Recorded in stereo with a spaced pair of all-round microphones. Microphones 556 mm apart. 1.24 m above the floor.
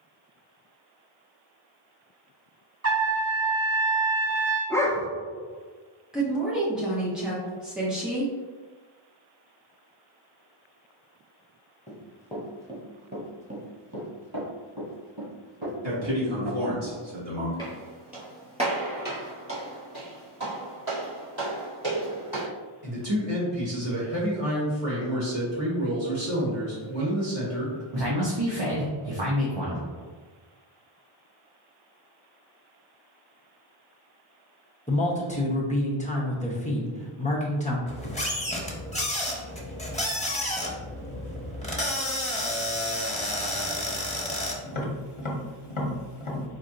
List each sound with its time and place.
2.8 s a trumpet: 25° right (ahead or behind), 0.9 m
4.7 s a dog barking: 5° left (ahead or behind), 0.6 m
6.1 s a woman speaking: centre (ahead or behind), 0.8 m
11.9 s running footsteps: 15° left (ahead or behind), 1.3 m; by 16.6 s 60° right (ahead or behind), 2.5 m
15.8 s a man speaking: 50° right (ahead or behind), 1.9 m
17.6 s footsteps: 10° left (ahead or behind), 1.5 m; by 22.5 s 45° right (ahead or behind), 3.5 m
22.8 s a man speaking: 70° right (ahead or behind), 1.2 m
27.9 s a man speaking: 50° right (ahead or behind), 0.8 m
34.9 s a man speaking: 15° left (ahead or behind), 1.0 m
37.9 s a squeak: 10° left (ahead or behind), 0.7 m
44.6 s tapping: 60° left (ahead or behind), 0.8 m